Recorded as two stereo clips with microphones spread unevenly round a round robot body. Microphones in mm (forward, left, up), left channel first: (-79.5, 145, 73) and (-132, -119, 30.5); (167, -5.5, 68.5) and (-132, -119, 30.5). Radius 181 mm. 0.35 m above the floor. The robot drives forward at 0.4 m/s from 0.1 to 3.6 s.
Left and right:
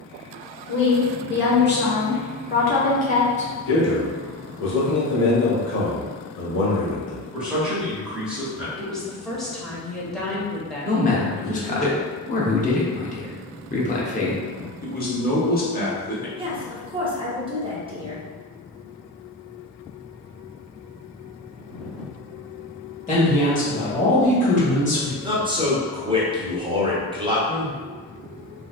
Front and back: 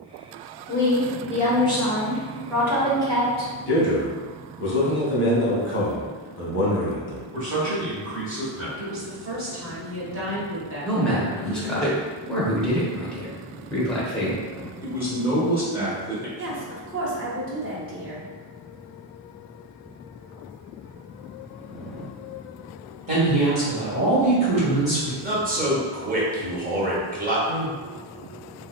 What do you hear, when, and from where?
0.7 s a woman speaking: 60° left, 1.2 m; by 3.5 s 145° left, 1.4 m
3.7 s a man speaking: 60° left, 1.0 m
7.3 s a man speaking: 175° right, 1.4 m
8.8 s a woman speaking: 175° left, 1.2 m
10.8 s a man speaking: 120° left, 0.8 m
14.8 s a man speaking: 130° left, 1.2 m
16.4 s a woman speaking: 155° right, 1.2 m
23.1 s a man speaking: 140° left, 2.0 m
25.2 s a man speaking: 140° right, 0.9 m